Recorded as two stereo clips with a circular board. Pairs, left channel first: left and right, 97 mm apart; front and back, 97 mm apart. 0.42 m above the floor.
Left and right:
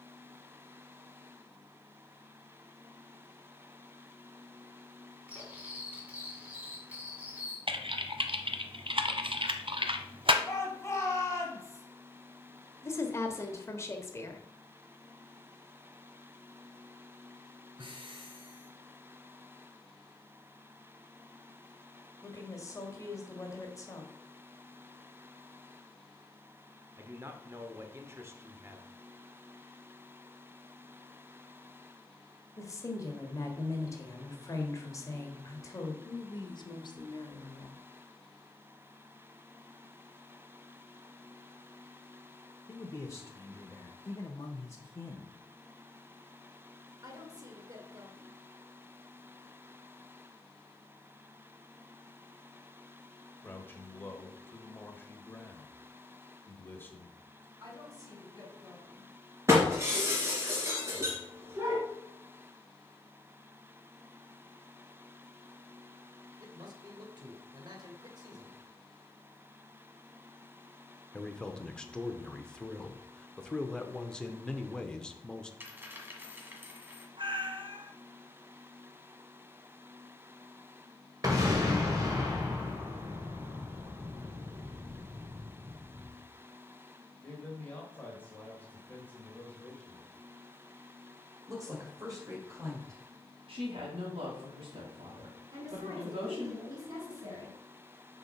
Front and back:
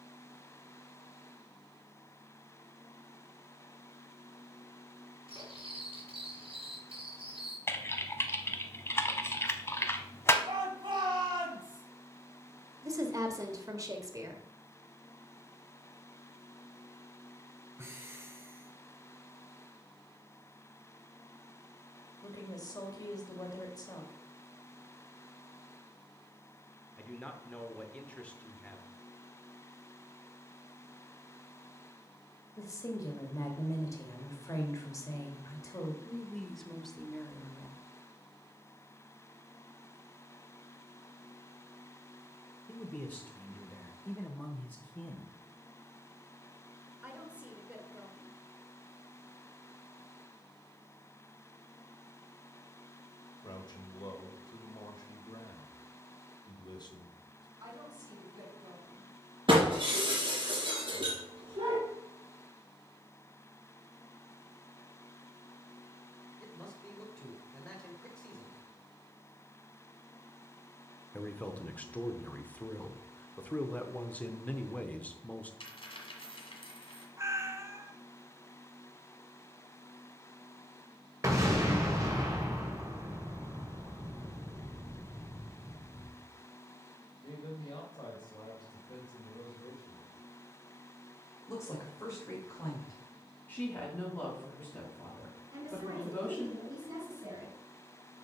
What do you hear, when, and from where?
5.3 s cutlery clinking: 165° right, 3.5 m
7.7 s typing on a keyboard: 65° right, 0.7 m
10.4 s a shout: 155° left, 2 m
12.8 s a woman speaking: 140° left, 1.2 m
17.8 s breathing: 115° right, 1.2 m
22.2 s a woman speaking: 40° left, 1.5 m
27.0 s a man speaking: 60° right, 0.9 m
32.6 s a woman speaking: 45° left, 1.5 m
36.0 s a woman speaking: 85° left, 1.0 m
42.7 s a man speaking: 60° left, 0.9 m
47.0 s a woman speaking: 110° right, 1.6 m
53.4 s a man speaking: 25° left, 1.3 m
57.6 s a woman speaking: 135° right, 4 m
59.5 s breaking glass: 150° right, 3 m
66.4 s a man speaking: 80° right, 1.8 m
71.1 s a man speaking: 30° left, 0.7 m
75.6 s a dropped coin: 20° right, 1.4 m
77.2 s a cat meowing: 120° right, 1.0 m
81.2 s an explosion: 130° right, 2.0 m
87.2 s a man speaking: 25° left, 1.6 m
91.5 s a woman speaking: 45° right, 2 m
93.5 s a woman speaking: 65° right, 2.5 m
95.5 s a woman speaking: 135° right, 4 m